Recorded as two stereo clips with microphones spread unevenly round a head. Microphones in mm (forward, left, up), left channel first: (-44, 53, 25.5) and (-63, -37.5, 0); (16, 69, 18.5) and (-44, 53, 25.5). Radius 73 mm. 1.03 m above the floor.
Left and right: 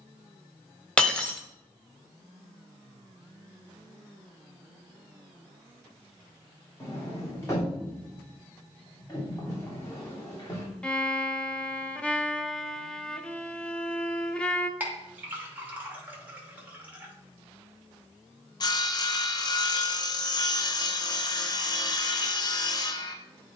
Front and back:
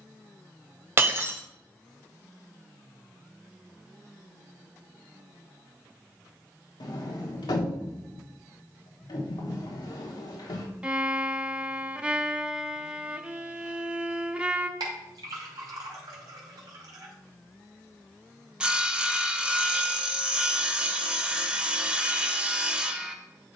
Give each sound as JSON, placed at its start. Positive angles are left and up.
{"t": 1.0, "sound": "breaking glass", "azimuth_deg": 150, "distance_m": 1.2}
{"t": 6.8, "sound": "a sliding door", "azimuth_deg": 5, "distance_m": 1.5}
{"t": 10.8, "sound": "a violin", "azimuth_deg": 135, "distance_m": 0.6}
{"t": 14.8, "sound": "a clink", "azimuth_deg": -175, "distance_m": 2.5}
{"t": 18.6, "sound": "sawing", "azimuth_deg": 120, "distance_m": 0.9}